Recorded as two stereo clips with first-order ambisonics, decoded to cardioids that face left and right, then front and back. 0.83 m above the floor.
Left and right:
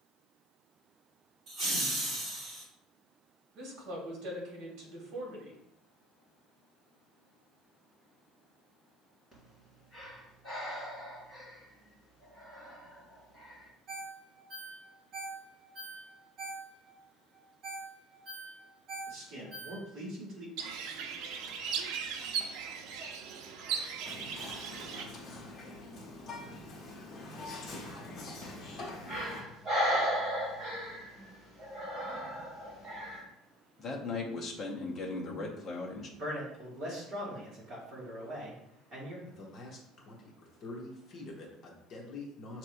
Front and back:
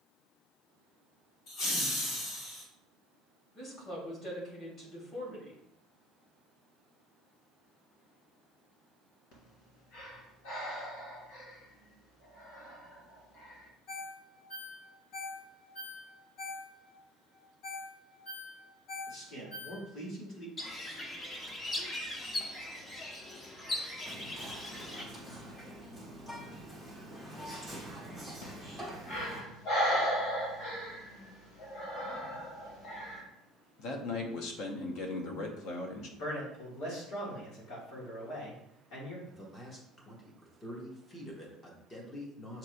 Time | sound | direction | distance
1.5 | laughter | 35° right | 2.5 m
3.5 | a woman speaking | 55° right | 1.9 m
9.3 | breathing | straight ahead | 2 m
13.9 | a ringtone | 35° right | 2.0 m
19.1 | a man speaking | 45° right | 2 m
20.6 | a bird | 70° right | 0.5 m
24.1 | whispering | 55° left | 1.1 m
28.4 | breathing | 25° right | 2 m
33.8 | a man speaking | 30° left | 0.8 m
36.2 | a man speaking | 25° right | 2 m
39.3 | a man speaking | 60° left | 1.0 m